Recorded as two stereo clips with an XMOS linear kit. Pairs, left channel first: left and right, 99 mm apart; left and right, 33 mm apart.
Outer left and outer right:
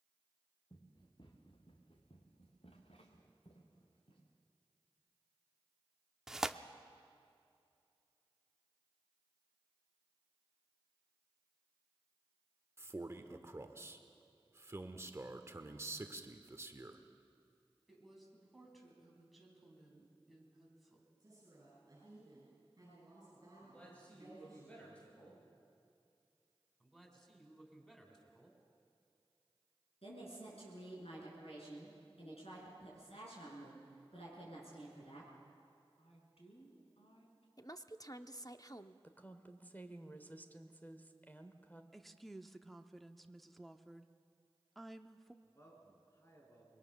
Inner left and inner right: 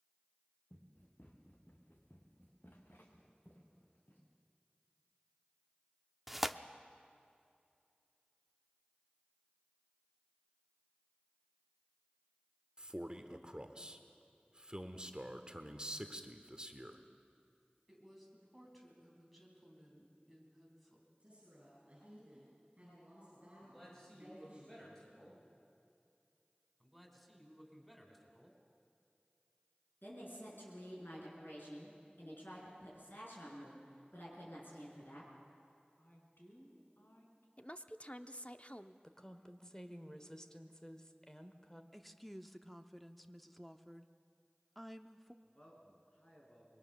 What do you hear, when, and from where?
0.7 s running footsteps: 45° left (ahead or behind), 3.5 m; by 4.3 s 65° left (ahead or behind), 4.5 m
6.3 s tearing paper: 5° right (ahead or behind), 0.6 m
12.8 s a man speaking: 30° right (ahead or behind), 1.2 m
17.9 s a woman speaking: centre (ahead or behind), 4.5 m
21.2 s a woman speaking: 40° right (ahead or behind), 10 m
23.6 s a man speaking: 15° left (ahead or behind), 9.5 m
26.8 s a man speaking: 5° left (ahead or behind), 3.5 m
30.0 s a woman speaking: 80° left, 6 m
36.0 s a woman speaking: 75° left (ahead or behind), 5 m
37.6 s a woman speaking: 40° left (ahead or behind), 0.8 m
39.0 s a woman speaking: 15° left (ahead or behind), 1.5 m
41.9 s a woman speaking: centre (ahead or behind), 0.7 m
45.4 s a man speaking: 30° left (ahead or behind), 6 m